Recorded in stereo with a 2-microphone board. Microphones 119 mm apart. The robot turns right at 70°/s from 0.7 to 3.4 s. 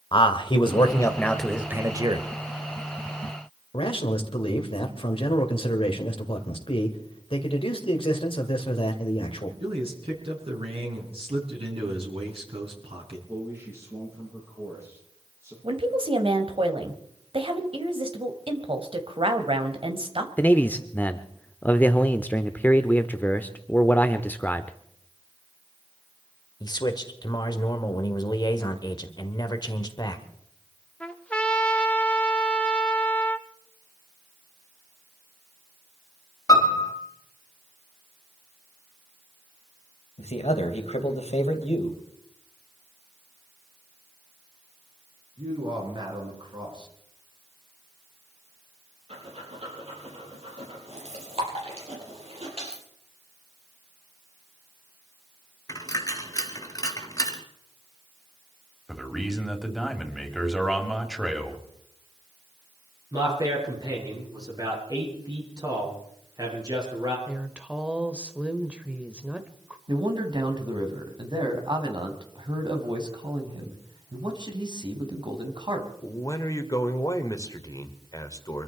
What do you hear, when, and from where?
0.1 s a man speaking: 125° left, 1.7 m; by 2.3 s 125° right, 1.7 m
3.7 s a man speaking: 50° left (ahead or behind), 2.5 m
9.6 s a man speaking: 50° right (ahead or behind), 5 m
13.3 s a man speaking: 25° right (ahead or behind), 10 m
15.6 s a woman speaking: 50° right (ahead or behind), 2.5 m
20.4 s a man speaking: 15° left (ahead or behind), 0.8 m
26.6 s a man speaking: 35° left (ahead or behind), 1.8 m
31.0 s a trumpet: 10° left (ahead or behind), 1.0 m
36.5 s a piano: 30° left (ahead or behind), 3 m
40.2 s a man speaking: 65° left (ahead or behind), 2.5 m
45.4 s a man speaking: 45° right (ahead or behind), 7 m
49.1 s breathing: 60° right (ahead or behind), 6 m
55.7 s a dropped coin: 30° left (ahead or behind), 2.0 m
58.9 s a man speaking: centre (ahead or behind), 3 m
63.1 s a man speaking: 35° right (ahead or behind), 7.5 m
67.3 s a woman speaking: 10° right (ahead or behind), 1.6 m
69.9 s a man speaking: 40° right (ahead or behind), 3 m
76.0 s a man speaking: 30° left (ahead or behind), 1.5 m